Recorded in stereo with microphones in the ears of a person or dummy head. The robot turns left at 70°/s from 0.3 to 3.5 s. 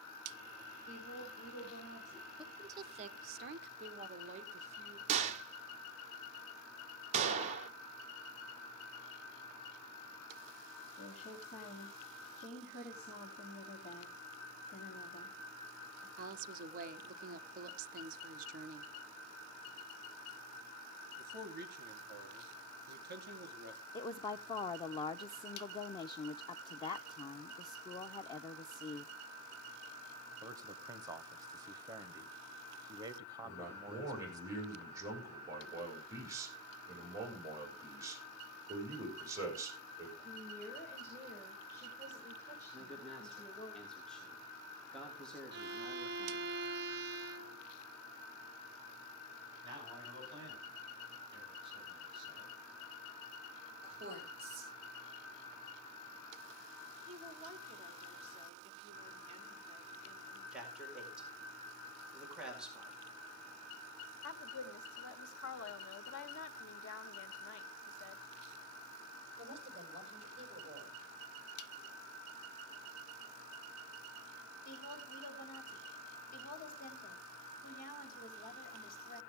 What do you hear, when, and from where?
0.9 s a woman speaking: 130° left, 9.5 m; by 2.3 s 30° left, 9.5 m
2.4 s a woman speaking: 5° right (ahead or behind), 0.6 m; by 3.7 s 60° right (ahead or behind), 0.6 m
3.8 s a woman speaking: 45° right (ahead or behind), 1.6 m
5.1 s a gunshot: 45° right (ahead or behind), 1.0 m
11.0 s a woman speaking: 45° left (ahead or behind), 3 m
16.2 s a woman speaking: 50° right (ahead or behind), 0.7 m
21.2 s a man speaking: 60° right (ahead or behind), 3 m
23.9 s a woman speaking: 30° left (ahead or behind), 0.5 m
30.4 s a man speaking: 15° right (ahead or behind), 0.6 m
33.4 s a man speaking: 20° right (ahead or behind), 6 m
40.2 s a woman speaking: centre (ahead or behind), 6.5 m
42.7 s a man speaking: 5° left (ahead or behind), 3 m
45.5 s a violin: 60° right (ahead or behind), 0.8 m
49.6 s a man speaking: 30° right (ahead or behind), 10 m
53.8 s a woman speaking: 40° right (ahead or behind), 4 m
57.1 s a woman speaking: 40° right (ahead or behind), 3 m
60.5 s a man speaking: 5° right (ahead or behind), 4.5 m
64.2 s a woman speaking: 80° left, 1.4 m
69.4 s a woman speaking: 40° right (ahead or behind), 5 m
74.7 s a woman speaking: 55° left (ahead or behind), 3.5 m